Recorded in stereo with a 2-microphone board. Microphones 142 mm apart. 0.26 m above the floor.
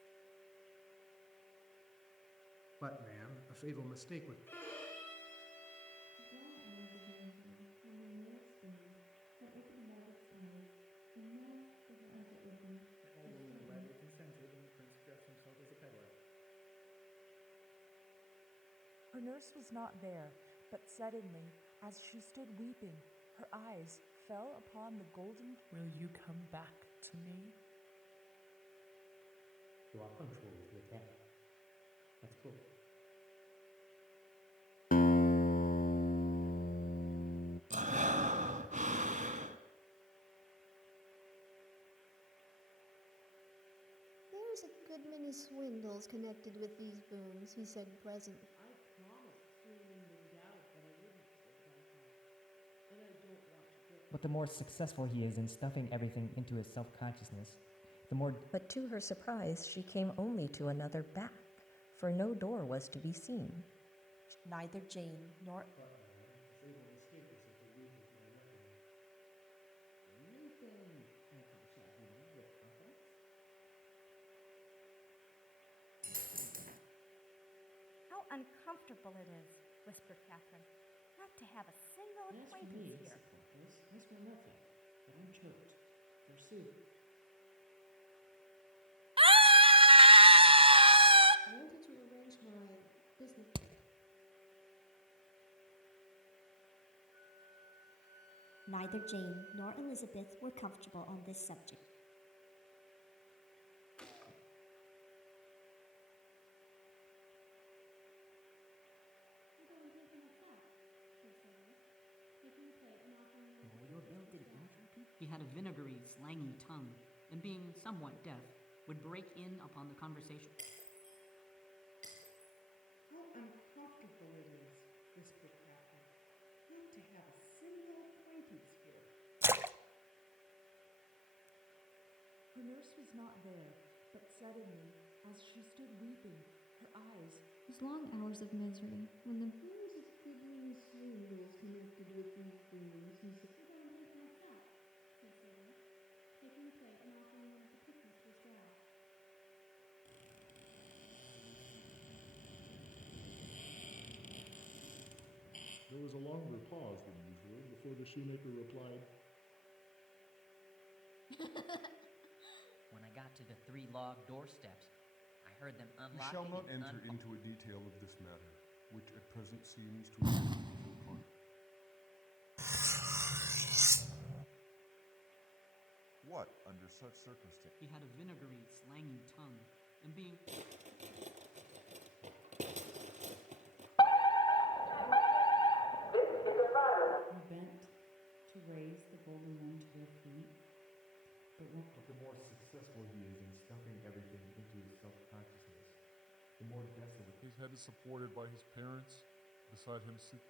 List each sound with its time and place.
2.8 s a man speaking: centre (ahead or behind), 3.5 m
4.5 s a violin: 15° left (ahead or behind), 7 m
6.2 s a woman speaking: 80° right, 8 m
13.0 s a man speaking: 15° right (ahead or behind), 5 m
19.1 s a woman speaking: 20° right (ahead or behind), 1.0 m
25.7 s a woman speaking: 15° right (ahead or behind), 1.3 m
29.9 s a man speaking: 20° right (ahead or behind), 6 m
34.9 s a guitar: 75° left (ahead or behind), 1.0 m
37.7 s breathing: 60° right (ahead or behind), 2 m
44.3 s a woman speaking: 25° right (ahead or behind), 1.4 m
48.6 s a woman speaking: 10° left (ahead or behind), 5 m
54.1 s a man speaking: 35° left (ahead or behind), 1.3 m
58.5 s a woman speaking: 20° left (ahead or behind), 1.2 m
64.5 s a woman speaking: centre (ahead or behind), 1.6 m
65.8 s a man speaking: 60° left (ahead or behind), 9 m
70.1 s a man speaking: 45° left (ahead or behind), 4 m
76.0 s a dropped coin: 85° right, 2 m
78.1 s a woman speaking: 10° left (ahead or behind), 1.4 m
82.3 s a woman speaking: 65° right (ahead or behind), 7 m
89.2 s a scream: 40° right (ahead or behind), 1.8 m
91.5 s a woman speaking: 25° left (ahead or behind), 6 m
93.5 s hammering: 35° right (ahead or behind), 1.4 m
97.1 s a flute: 25° right (ahead or behind), 5.5 m
98.7 s a woman speaking: 50° left (ahead or behind), 2.5 m
104.0 s a gunshot: 5° left (ahead or behind), 4 m
109.6 s a woman speaking: 45° right (ahead or behind), 4.5 m
113.6 s a man speaking: 15° right (ahead or behind), 3.5 m
115.2 s a man speaking: 5° left (ahead or behind), 3 m
120.6 s breaking glass: 60° right (ahead or behind), 8 m
123.1 s a woman speaking: 75° left (ahead or behind), 6 m
129.4 s a splash: 15° right (ahead or behind), 0.8 m
132.6 s a woman speaking: 35° right (ahead or behind), 3.5 m
137.7 s a woman speaking: 35° left (ahead or behind), 3 m
139.6 s a woman speaking: 75° left (ahead or behind), 4 m
143.6 s a woman speaking: 55° left (ahead or behind), 4 m
150.1 s a squeak: 65° left (ahead or behind), 3.5 m
155.9 s a man speaking: 45° left (ahead or behind), 3.5 m
161.3 s laughter: 35° left (ahead or behind), 2 m
162.9 s a man speaking: 5° right (ahead or behind), 1.9 m
166.1 s a man speaking: 20° left (ahead or behind), 1.9 m
170.2 s an explosion: 35° right (ahead or behind), 0.9 m
172.6 s cutlery clinking: 20° right (ahead or behind), 0.6 m
176.2 s a man speaking: 20° right (ahead or behind), 1.2 m
177.8 s a man speaking: 5° left (ahead or behind), 2.5 m
180.5 s a drawer: 55° right (ahead or behind), 2.5 m
184.0 s a fire alarm: 35° left (ahead or behind), 2.5 m
187.3 s a woman speaking: 65° right (ahead or behind), 6 m
191.9 s a man speaking: 15° left (ahead or behind), 9.5 m
197.4 s a man speaking: 30° right (ahead or behind), 1.0 m